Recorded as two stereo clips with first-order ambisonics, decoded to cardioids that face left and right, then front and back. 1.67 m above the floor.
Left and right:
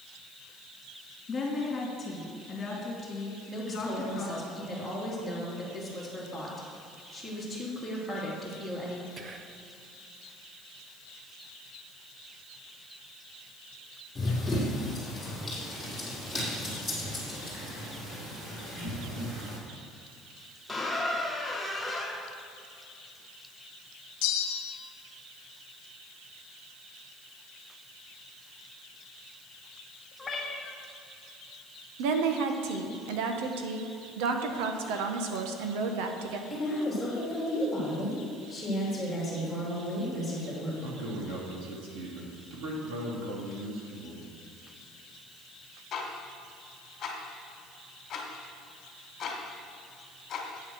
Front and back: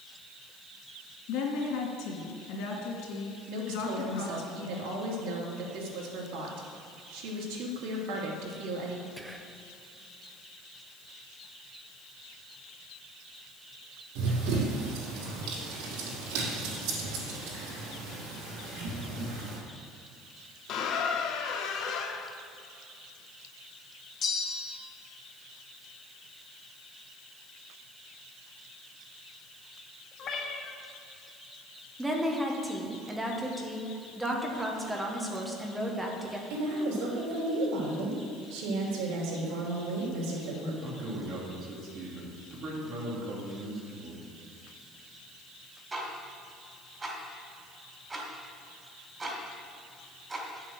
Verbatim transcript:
Then they had tea, and after tea, Noakes told himself he had always known that this was her thought. She was too clear-hearted to feel any... Then they had tea, and after tea, Doctor Kranz got on his horse and rode back to get... And I was looking for you, Molly. She answered as informally as if it were... I'm going up, said Stephen, to bring down a couple of news people.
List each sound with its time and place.
1.3 s a woman speaking: 25° left, 2.5 m
3.5 s a woman speaking: straight behind, 2.5 m
9.2 s whispering: 95° right, 0.6 m
14.2 s running footsteps: 165° left, 4.5 m; by 19.6 s 145° right, 4.5 m
20.7 s a squeak: 10° left, 0.8 m
24.2 s a bell: 65° left, 0.7 m
30.2 s a cat meowing: 25° left, 1.2 m
32.0 s a woman speaking: 95° right, 1.3 m
36.5 s a woman speaking: 170° left, 3 m
40.8 s a man speaking: 125° right, 2.5 m
45.9 s ticking: 115° left, 1.7 m